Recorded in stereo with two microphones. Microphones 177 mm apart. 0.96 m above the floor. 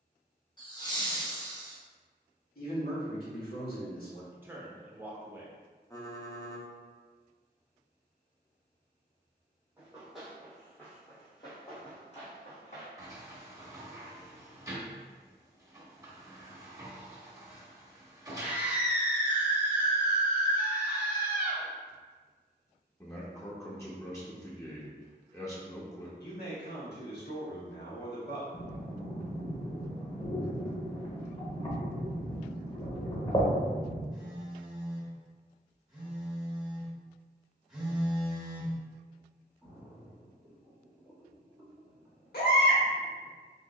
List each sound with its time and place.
0.6 s laughter: 25° left (ahead or behind), 1.2 m
2.5 s a man speaking: 60° left (ahead or behind), 1.6 m
4.3 s a man speaking: 10° right (ahead or behind), 0.9 m
5.9 s typing on a keyboard: 20° left (ahead or behind), 0.6 m
9.8 s running footsteps: 10° right (ahead or behind), 1.7 m; by 12.9 s 45° left (ahead or behind), 2 m
13.0 s a sliding door: 20° right (ahead or behind), 0.7 m
18.4 s a scream: 10° right (ahead or behind), 1.5 m
23.0 s a man speaking: 15° left (ahead or behind), 0.6 m
26.2 s a man speaking: 70° left (ahead or behind), 1.3 m
28.5 s breathing: 25° left (ahead or behind), 0.8 m
34.1 s a phone buzzing: centre (ahead or behind), 1.4 m
39.6 s a splash: 25° left (ahead or behind), 1.3 m
42.3 s a baby crying: 60° left (ahead or behind), 0.9 m